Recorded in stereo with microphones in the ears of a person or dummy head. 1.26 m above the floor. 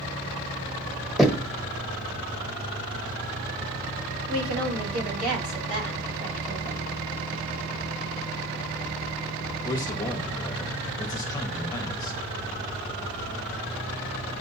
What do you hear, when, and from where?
1.2 s knocking: centre (ahead or behind), 1.0 m
4.3 s a woman speaking: 50° right (ahead or behind), 4 m
9.6 s a man speaking: 20° left (ahead or behind), 1.3 m